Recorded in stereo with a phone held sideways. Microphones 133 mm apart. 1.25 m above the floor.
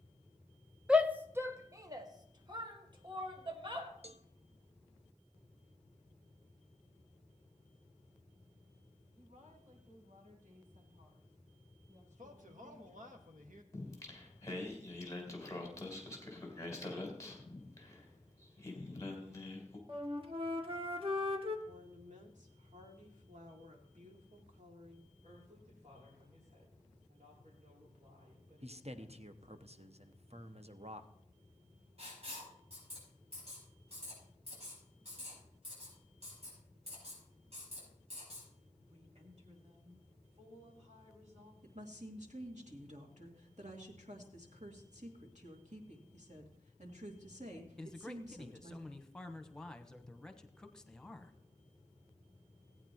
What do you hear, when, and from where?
0.9 s a shout: 5° right (ahead or behind), 0.7 m; by 3.9 s 40° right (ahead or behind), 2 m
4.0 s a cowbell: 50° right (ahead or behind), 0.6 m
9.2 s a woman speaking: 70° right (ahead or behind), 7.5 m
12.1 s a man speaking: 80° right, 1.6 m
13.7 s singing: 25° left (ahead or behind), 2.5 m
19.9 s a flute: 40° right (ahead or behind), 1.0 m
21.7 s a woman speaking: 70° right (ahead or behind), 2.5 m
25.2 s a woman speaking: 85° right, 3.5 m
28.6 s a man speaking: 50° right (ahead or behind), 0.8 m
32.0 s writing: 50° right (ahead or behind), 6 m
38.9 s a woman speaking: 55° right (ahead or behind), 3 m
41.6 s a woman speaking: 65° right (ahead or behind), 2.5 m
47.8 s a man speaking: 5° left (ahead or behind), 1.0 m